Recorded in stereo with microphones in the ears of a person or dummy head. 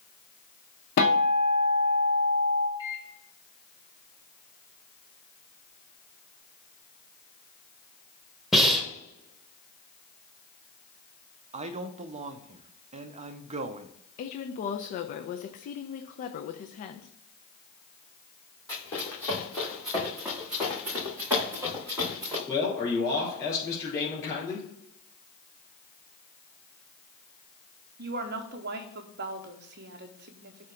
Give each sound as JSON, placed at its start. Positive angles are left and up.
{"t": 1.0, "sound": "a guitar", "side_deg": 60, "distance_m": 1.2}
{"t": 2.8, "sound": "a microwave", "side_deg": 20, "distance_m": 1.3}
{"t": 8.5, "sound": "breathing", "side_deg": 5, "distance_m": 0.9}
{"t": 11.5, "sound": "a man speaking", "side_deg": -40, "distance_m": 0.6}
{"t": 14.2, "sound": "a woman speaking", "side_deg": 40, "distance_m": 0.6}
{"t": 18.7, "sound": "running footsteps", "side_deg": 10, "distance_m": 2.5}
{"t": 22.5, "sound": "a man speaking", "side_deg": 20, "distance_m": 3.0}
{"t": 28.0, "sound": "a woman speaking", "side_deg": -55, "distance_m": 0.7}